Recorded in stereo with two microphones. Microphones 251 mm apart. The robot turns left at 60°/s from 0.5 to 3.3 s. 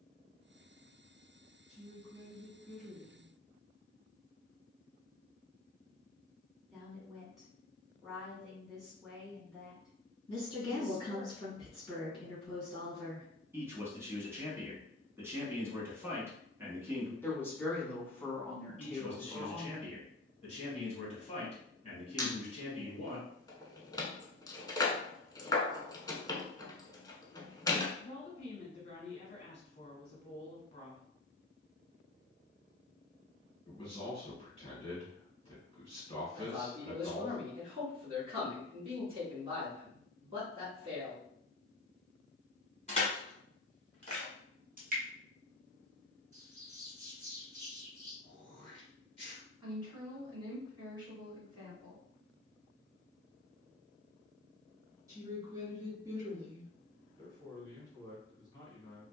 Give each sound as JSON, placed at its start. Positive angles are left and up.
{"t": 1.7, "sound": "a woman speaking", "side_deg": 25, "distance_m": 1.1}
{"t": 6.7, "sound": "a woman speaking", "side_deg": 0, "distance_m": 1.4}
{"t": 10.3, "sound": "a woman speaking", "side_deg": 25, "distance_m": 1.7}
{"t": 13.5, "sound": "a man speaking", "side_deg": -10, "distance_m": 1.0}
{"t": 17.2, "sound": "a woman speaking", "side_deg": 10, "distance_m": 1.0}
{"t": 18.8, "sound": "a man speaking", "side_deg": 25, "distance_m": 1.2}
{"t": 22.2, "sound": "a squeak", "side_deg": 15, "distance_m": 0.5}
{"t": 28.0, "sound": "a woman speaking", "side_deg": 30, "distance_m": 1.3}
{"t": 33.7, "sound": "a man speaking", "side_deg": 25, "distance_m": 1.6}
{"t": 36.4, "sound": "a man speaking", "side_deg": -25, "distance_m": 1.3}
{"t": 42.9, "sound": "crushing", "side_deg": 25, "distance_m": 1.0}
{"t": 44.8, "sound": "dripping", "side_deg": -35, "distance_m": 1.0}
{"t": 46.3, "sound": "a bird", "side_deg": 10, "distance_m": 1.6}
{"t": 48.2, "sound": "throat clearing", "side_deg": 25, "distance_m": 1.3}
{"t": 49.6, "sound": "a woman speaking", "side_deg": -15, "distance_m": 1.8}
{"t": 55.1, "sound": "a woman speaking", "side_deg": -15, "distance_m": 1.3}
{"t": 57.2, "sound": "a man speaking", "side_deg": 15, "distance_m": 1.4}